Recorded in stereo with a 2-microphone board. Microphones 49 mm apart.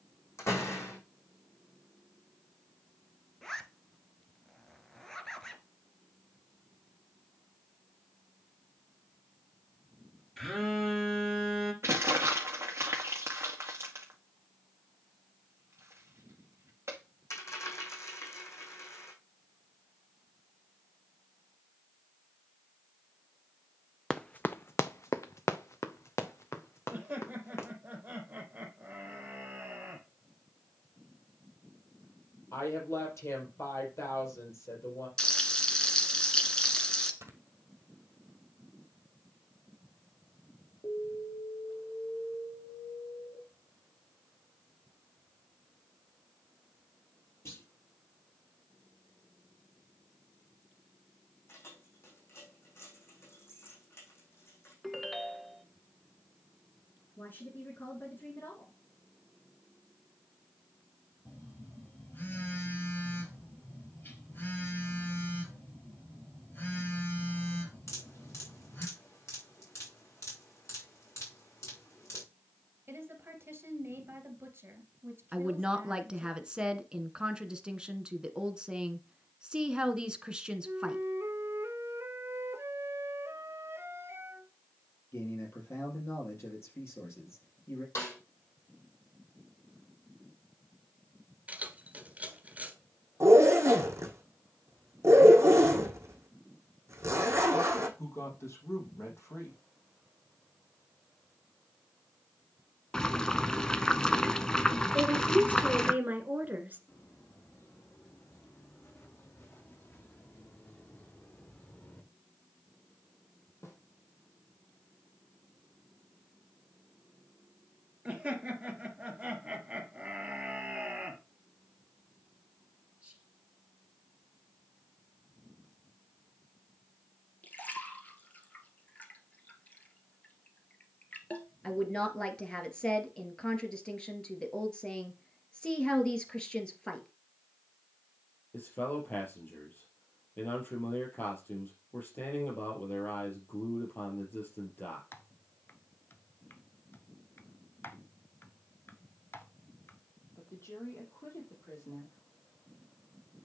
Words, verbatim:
I have left him five thousand, said the one. Why should it be recalled by the dream at all? It is the partition made by the butcher, which I would not like to have it said in contradistinction to the old saying, see how these Christians fight. Gaining a profound knowledge of its resources, he re- Who got this room rent-free? They refuse to obey my orders. I would not like to have it said in contradistinction to the old saying, see how these Christians fight. His fellow passengers, in unfamiliar costumes, were standing about with their eyes glued upon the distant dock. But the jury acquitted the prisoner.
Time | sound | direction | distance
0.4 | a door slam | 75° left (ahead or behind) | 5 m
3.4 | a zipper | 10° left (ahead or behind) | 1.1 m
10.4 | a phone buzzing | centre (ahead or behind) | 2.5 m
11.8 | crumpling | 65° right (ahead or behind) | 2 m
17.3 | a dropped coin | 80° left | 2.5 m
24.1 | running footsteps | 15° left (ahead or behind) | 0.6 m
26.9 | laughter | 35° right (ahead or behind) | 3 m
32.5 | a woman speaking | 70° left (ahead or behind) | 4 m
35.2 | frying | 15° left (ahead or behind) | 1.6 m
37.2 | snoring | 70° right (ahead or behind) | 1.7 m
40.8 | an alarm | 50° left (ahead or behind) | 4 m
47.5 | a clunk | 65° left (ahead or behind) | 4 m
51.5 | keys jangling | 60° left (ahead or behind) | 4 m
54.8 | a ringtone | 5° right (ahead or behind) | 0.6 m
57.2 | a woman speaking | 45° left (ahead or behind) | 5.5 m
61.2 | a phone buzzing | 45° left (ahead or behind) | 3 m
67.9 | dripping | 75° left (ahead or behind) | 5 m
72.9 | a woman speaking | 55° right (ahead or behind) | 2.5 m
75.3 | a woman speaking | 20° right (ahead or behind) | 1.2 m
80.6 | a flute | 60° right (ahead or behind) | 1.0 m
85.1 | a man speaking | 65° left (ahead or behind) | 3.5 m
88.0 | a snare drum | 70° left (ahead or behind) | 6 m
91.5 | keys jangling | 35° right (ahead or behind) | 1.4 m
93.2 | a zipper | 75° right (ahead or behind) | 2 m
98.0 | a woman speaking | 70° left (ahead or behind) | 4 m
102.9 | boiling | 15° left (ahead or behind) | 0.6 m
104.9 | a woman speaking | 40° right (ahead or behind) | 1.9 m
106.9 | footsteps | 70° left (ahead or behind) | 5 m
113.6 | a snare drum | 70° left (ahead or behind) | 3.5 m
118.0 | laughter | 25° right (ahead or behind) | 3 m
123.0 | whispering | 25° right (ahead or behind) | 3 m
127.4 | a splash | 35° left (ahead or behind) | 1.7 m
131.6 | a woman speaking | 20° left (ahead or behind) | 2 m
138.5 | a man speaking | 40° left (ahead or behind) | 4.5 m
145.1 | typing on a keyboard | 50° left (ahead or behind) | 0.8 m
150.3 | a woman speaking | 65° left (ahead or behind) | 5 m